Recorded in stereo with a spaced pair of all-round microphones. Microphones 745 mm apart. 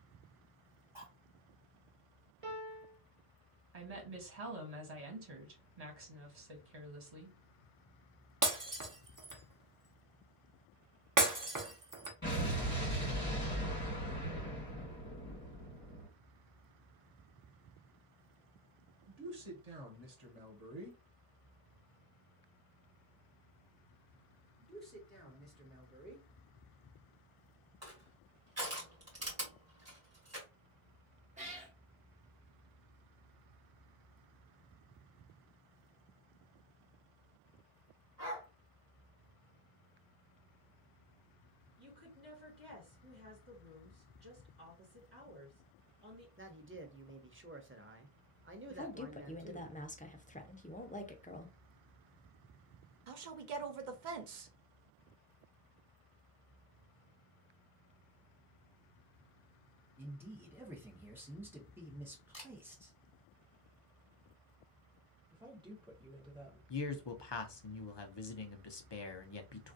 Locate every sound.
0.9 s cutlery clinking: 5° right (ahead or behind), 2 m
2.4 s a piano: 45° right (ahead or behind), 0.8 m
3.7 s a woman speaking: 55° right (ahead or behind), 1.2 m
8.4 s breaking glass: 25° right (ahead or behind), 0.7 m
12.2 s an explosion: 15° left (ahead or behind), 2.5 m
19.1 s a man speaking: 55° right (ahead or behind), 1.0 m
24.6 s a man speaking: centre (ahead or behind), 1.9 m
27.8 s crushing: 20° right (ahead or behind), 1.8 m
31.4 s a cat meowing: 10° right (ahead or behind), 1.1 m
38.2 s a dog barking: 20° right (ahead or behind), 1.8 m
41.8 s a woman speaking: 30° right (ahead or behind), 2 m
46.4 s a man speaking: 20° right (ahead or behind), 0.6 m
48.7 s a woman speaking: 10° left (ahead or behind), 0.5 m
53.1 s a woman speaking: 75° right (ahead or behind), 0.8 m
60.0 s a man speaking: 5° right (ahead or behind), 1.2 m
62.3 s a camera shutter: 10° left (ahead or behind), 2 m
65.3 s a woman speaking: 5° right (ahead or behind), 1.3 m
66.7 s a man speaking: 40° left (ahead or behind), 0.5 m